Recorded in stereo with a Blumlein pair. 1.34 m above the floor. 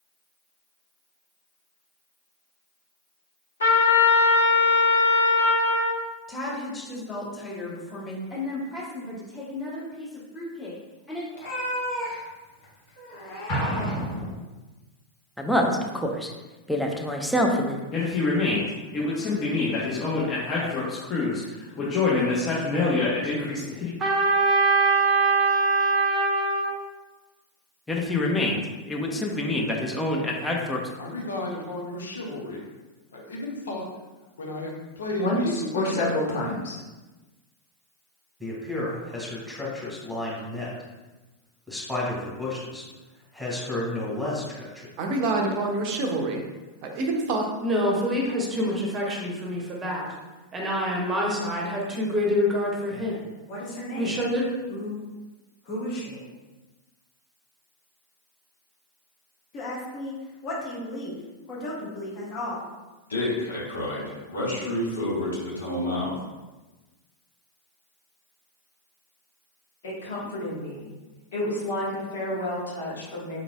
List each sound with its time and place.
3.6 s a trumpet: 70° left, 0.7 m
6.3 s a woman speaking: 20° left, 1.3 m
8.3 s a woman speaking: 5° left, 1.0 m
11.3 s a cat meowing: 60° left, 2.0 m
13.5 s an explosion: 45° left, 1.4 m
15.4 s a woman speaking: straight ahead, 0.6 m
17.9 s a man speaking: 30° left, 0.9 m
24.0 s a trumpet: 25° right, 0.8 m
27.9 s a man speaking: 10° left, 0.6 m
31.0 s a man speaking: 70° left, 0.9 m
35.2 s a woman speaking: 55° left, 1.5 m
38.4 s a man speaking: straight ahead, 1.6 m
45.0 s a man speaking: 45° right, 0.7 m
47.6 s a woman speaking: 25° right, 0.9 m
53.4 s a woman speaking: 50° left, 1.8 m
59.5 s a woman speaking: 35° left, 1.4 m
63.1 s a man speaking: 70° left, 1.8 m
69.8 s a woman speaking: 65° left, 1.6 m